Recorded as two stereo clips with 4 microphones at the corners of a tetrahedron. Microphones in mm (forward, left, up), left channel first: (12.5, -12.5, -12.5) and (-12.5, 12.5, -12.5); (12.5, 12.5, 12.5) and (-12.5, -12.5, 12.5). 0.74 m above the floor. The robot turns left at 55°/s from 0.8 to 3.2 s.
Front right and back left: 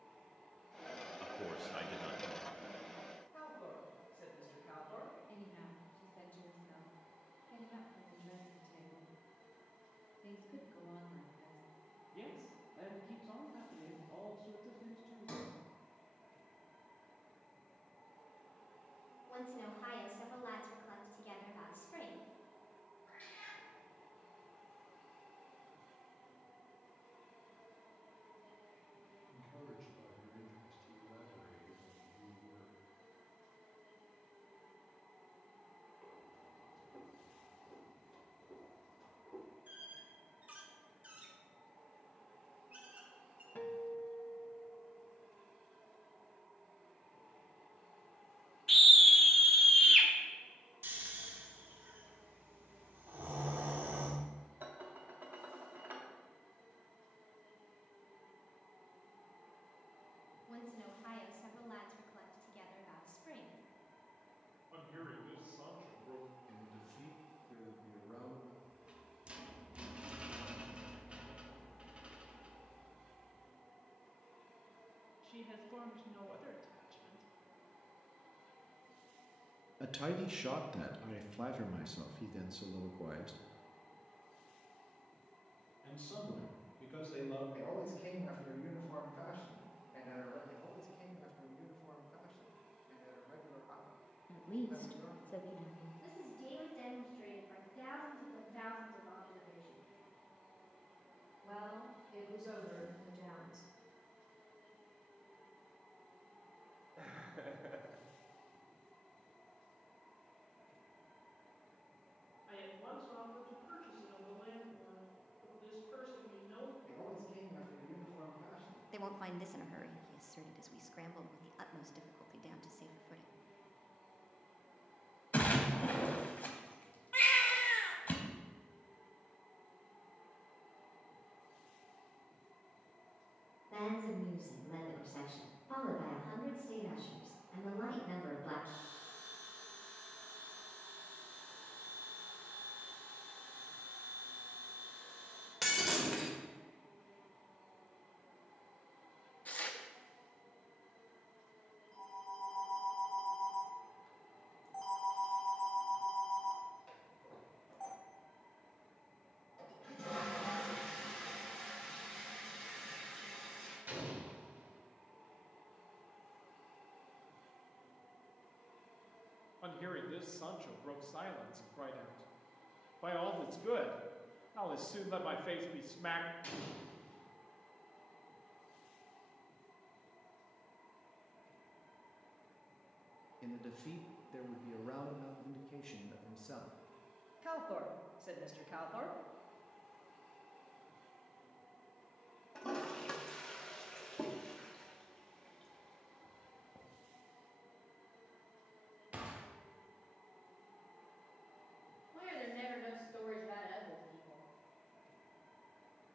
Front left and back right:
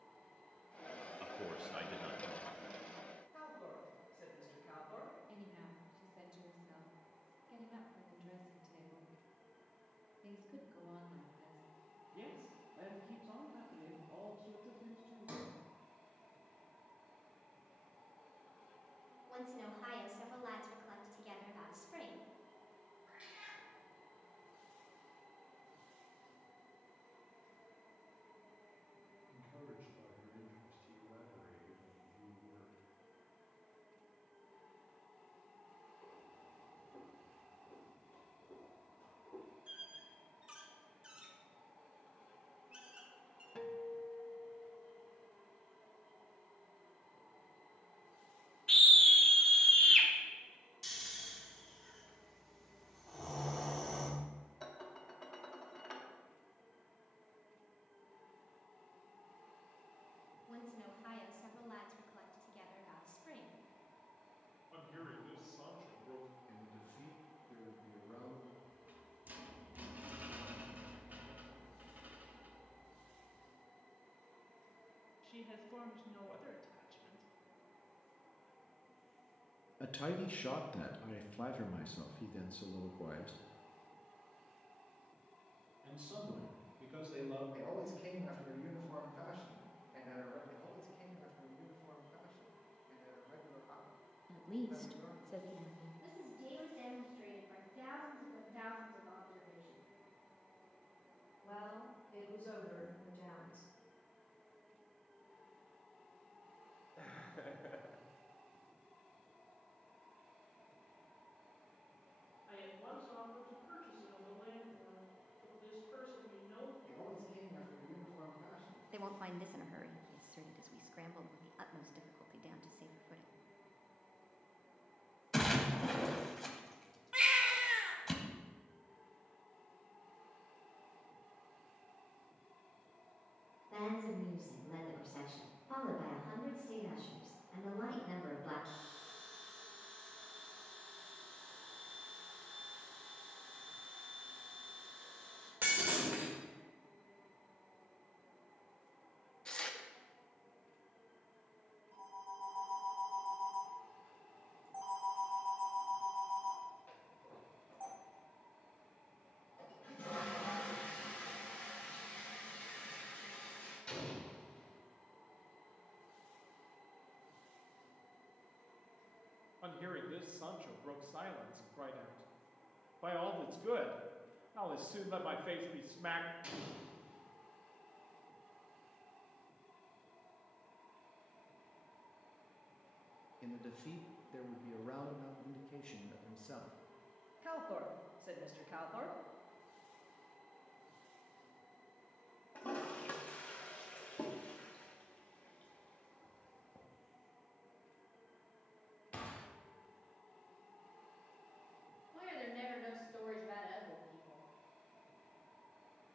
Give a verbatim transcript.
Of course, I did not know. "Calthorpe," said Mister Calthorpe. Anyhow, she said to herself, getting up from the dressing table, things couldn't go on like this. Yes, and it keeps on happening. All sorts of things, too. Once in Ohio, several lads were collected together about a spring. Encouraged by her interest, he elaborated on the new work. Once in Ohio, several lads were collected together about a spring. On hearing this, Sancho broke. In defeat, there would be a round. She had formed no other attachment. A tidy shot, that, I flatter myself, he then soliloquized. And some women, because they love. They always came after a uniform fashion, and at a re- they always came after a uniform fashion, and at a regular hour. At least, said Penelope. This is daily demonstrated by thousands upon thousands of observations. Well, it was over in the towns. I at once offered to purchase it of the landlord, but this person made no. They always came after a uniform fashion. They won't find this in a hurry, he asserted as we scrambled with the utmost difficulty down to safer footing. Bands of music led the procession, followed by a hundred state ushers and a light number of black. On hearing this, Sancho broke silence and cried out, "By all that's good, I'll as soon let my face be smacked." In the defeat, there would be a roundabout vindication of himself. "Calthorpe," said Mister Calthorpe. Why are there never no stories about ugly people?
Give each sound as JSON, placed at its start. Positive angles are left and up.
{"t": 1.2, "sound": "a man speaking", "azimuth_deg": -120, "distance_m": 0.6}
{"t": 3.3, "sound": "a woman speaking", "azimuth_deg": -10, "distance_m": 3.0}
{"t": 5.3, "sound": "a woman speaking", "azimuth_deg": -70, "distance_m": 1.1}
{"t": 12.1, "sound": "a woman speaking", "azimuth_deg": -120, "distance_m": 1.0}
{"t": 15.3, "sound": "a sliding door", "azimuth_deg": -90, "distance_m": 1.9}
{"t": 19.3, "sound": "a woman speaking", "azimuth_deg": -55, "distance_m": 1.6}
{"t": 23.1, "sound": "a cat meowing", "azimuth_deg": -80, "distance_m": 1.7}
{"t": 29.3, "sound": "a man speaking", "azimuth_deg": -130, "distance_m": 1.9}
{"t": 36.0, "sound": "breathing", "azimuth_deg": 40, "distance_m": 2.5}
{"t": 39.7, "sound": "a squeak", "azimuth_deg": 165, "distance_m": 0.9}
{"t": 43.5, "sound": "a guitar", "azimuth_deg": -20, "distance_m": 0.6}
{"t": 48.7, "sound": "a scream", "azimuth_deg": 25, "distance_m": 1.0}
{"t": 50.8, "sound": "snoring", "azimuth_deg": 130, "distance_m": 0.9}
{"t": 54.6, "sound": "dishes clattering", "azimuth_deg": 125, "distance_m": 0.8}
{"t": 60.5, "sound": "a woman speaking", "azimuth_deg": -5, "distance_m": 1.1}
{"t": 64.7, "sound": "a man speaking", "azimuth_deg": 135, "distance_m": 1.6}
{"t": 66.5, "sound": "a man speaking", "azimuth_deg": 25, "distance_m": 2.5}
{"t": 68.6, "sound": "a rattle", "azimuth_deg": -170, "distance_m": 0.5}
{"t": 75.2, "sound": "a woman speaking", "azimuth_deg": 105, "distance_m": 0.9}
{"t": 79.8, "sound": "a man speaking", "azimuth_deg": 70, "distance_m": 0.5}
{"t": 85.8, "sound": "a man speaking", "azimuth_deg": -85, "distance_m": 1.8}
{"t": 87.5, "sound": "a man speaking", "azimuth_deg": -45, "distance_m": 3.0}
{"t": 90.5, "sound": "a man speaking", "azimuth_deg": 10, "distance_m": 1.1}
{"t": 94.3, "sound": "a woman speaking", "azimuth_deg": -35, "distance_m": 0.7}
{"t": 96.0, "sound": "a woman speaking", "azimuth_deg": -90, "distance_m": 1.9}
{"t": 101.4, "sound": "a woman speaking", "azimuth_deg": 55, "distance_m": 2.5}
{"t": 107.0, "sound": "laughter", "azimuth_deg": 85, "distance_m": 0.8}
{"t": 112.5, "sound": "a woman speaking", "azimuth_deg": 20, "distance_m": 2.5}
{"t": 116.8, "sound": "a man speaking", "azimuth_deg": 5, "distance_m": 2.0}
{"t": 118.9, "sound": "a woman speaking", "azimuth_deg": -125, "distance_m": 0.5}
{"t": 125.3, "sound": "a splash", "azimuth_deg": -35, "distance_m": 0.8}
{"t": 127.1, "sound": "a baby crying", "azimuth_deg": -75, "distance_m": 0.7}
{"t": 133.7, "sound": "a woman speaking", "azimuth_deg": -15, "distance_m": 2.5}
{"t": 138.7, "sound": "a bell", "azimuth_deg": -30, "distance_m": 2.5}
{"t": 145.6, "sound": "breaking glass", "azimuth_deg": -140, "distance_m": 1.6}
{"t": 149.4, "sound": "tearing paper", "azimuth_deg": -15, "distance_m": 0.7}
{"t": 151.9, "sound": "a phone ringing", "azimuth_deg": -115, "distance_m": 2.5}
{"t": 156.9, "sound": "a toilet flushing", "azimuth_deg": 20, "distance_m": 2.5}
{"t": 163.9, "sound": "an explosion", "azimuth_deg": 105, "distance_m": 1.1}
{"t": 169.6, "sound": "a man speaking", "azimuth_deg": -105, "distance_m": 0.7}
{"t": 176.4, "sound": "an explosion", "azimuth_deg": -85, "distance_m": 1.1}
{"t": 183.4, "sound": "a man speaking", "azimuth_deg": 10, "distance_m": 0.5}
{"t": 187.4, "sound": "a woman speaking", "azimuth_deg": -170, "distance_m": 1.0}
{"t": 192.6, "sound": "a toilet flushing", "azimuth_deg": 15, "distance_m": 0.8}
{"t": 199.1, "sound": "a gunshot", "azimuth_deg": 90, "distance_m": 1.0}
{"t": 202.1, "sound": "a woman speaking", "azimuth_deg": -25, "distance_m": 1.7}